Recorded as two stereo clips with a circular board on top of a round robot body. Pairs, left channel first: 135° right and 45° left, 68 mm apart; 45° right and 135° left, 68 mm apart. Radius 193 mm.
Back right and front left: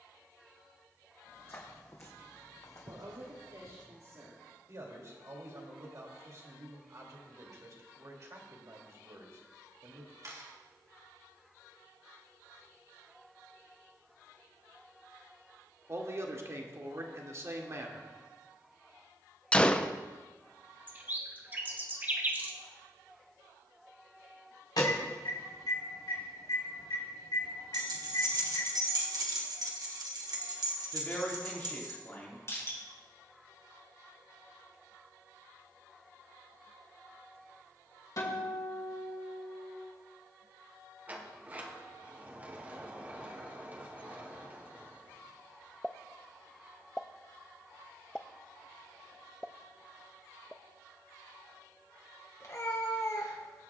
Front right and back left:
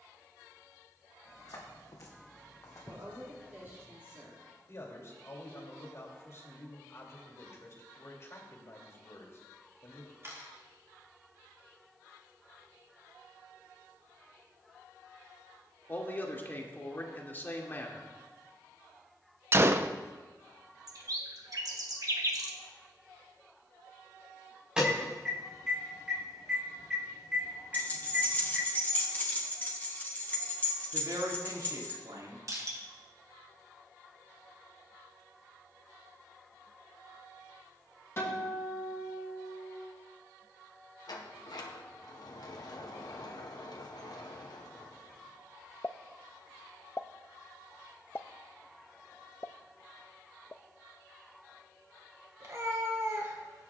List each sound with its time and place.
1.2 s footsteps: 80° right, 3 m; by 3.9 s 115° right, 1.9 m
2.9 s a woman speaking: 75° left, 2.5 m
4.7 s a man speaking: 5° left, 2.5 m
10.2 s a camera shutter: 85° left, 3 m
15.9 s a man speaking: 10° left, 2 m
19.5 s a gunshot: 160° left, 0.9 m
20.9 s a bird: 105° left, 1.7 m
24.8 s an alarm: 145° right, 4.5 m
27.7 s keys jangling: 20° left, 1.7 m
30.9 s a woman speaking: 165° left, 3.5 m
32.5 s crushing: 175° left, 5 m
38.2 s a guitar: 100° right, 5 m
41.1 s a sliding door: 20° right, 1.3 m
45.8 s a pop: 60° right, 0.6 m
52.4 s a cat meowing: straight behind, 1.8 m